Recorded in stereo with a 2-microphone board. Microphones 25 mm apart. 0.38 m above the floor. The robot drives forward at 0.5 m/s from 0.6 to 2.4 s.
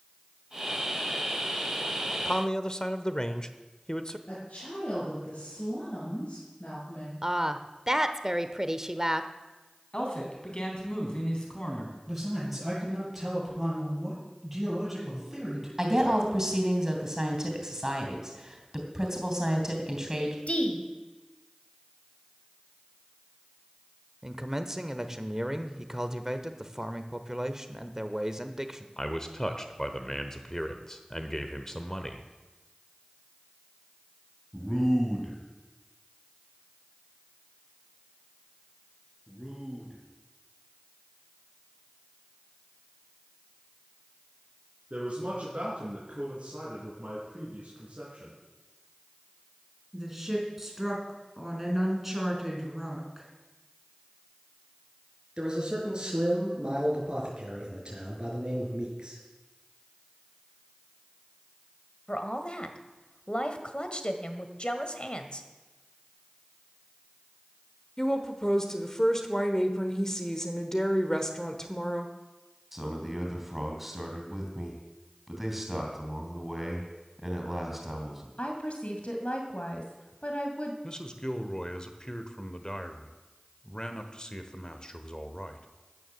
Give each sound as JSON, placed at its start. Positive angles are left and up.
{"t": 2.2, "sound": "a man speaking", "side_deg": 30, "distance_m": 0.8}
{"t": 4.3, "sound": "a woman speaking", "side_deg": 75, "distance_m": 6.5}
{"t": 7.2, "sound": "a woman speaking", "side_deg": -20, "distance_m": 0.8}
{"t": 9.9, "sound": "a man speaking", "side_deg": 40, "distance_m": 3.5}
{"t": 12.1, "sound": "a man speaking", "side_deg": -5, "distance_m": 8.5}
{"t": 15.8, "sound": "a woman speaking", "side_deg": -20, "distance_m": 3.0}
{"t": 20.5, "sound": "a woman speaking", "side_deg": 60, "distance_m": 2.0}
{"t": 24.2, "sound": "a man speaking", "side_deg": -20, "distance_m": 1.0}
{"t": 29.0, "sound": "a man speaking", "side_deg": 20, "distance_m": 0.9}
{"t": 34.5, "sound": "a man speaking", "side_deg": 5, "distance_m": 3.5}
{"t": 39.3, "sound": "a man speaking", "side_deg": -5, "distance_m": 5.5}
{"t": 44.9, "sound": "a man speaking", "side_deg": -50, "distance_m": 4.5}
{"t": 49.9, "sound": "a woman speaking", "side_deg": -10, "distance_m": 4.0}
{"t": 55.4, "sound": "a man speaking", "side_deg": -35, "distance_m": 5.5}
{"t": 62.1, "sound": "a woman speaking", "side_deg": 40, "distance_m": 1.5}
{"t": 68.0, "sound": "a woman speaking", "side_deg": 20, "distance_m": 1.3}
{"t": 72.7, "sound": "a man speaking", "side_deg": -5, "distance_m": 3.5}
{"t": 78.4, "sound": "a woman speaking", "side_deg": 60, "distance_m": 1.9}
{"t": 80.8, "sound": "a man speaking", "side_deg": 30, "distance_m": 1.3}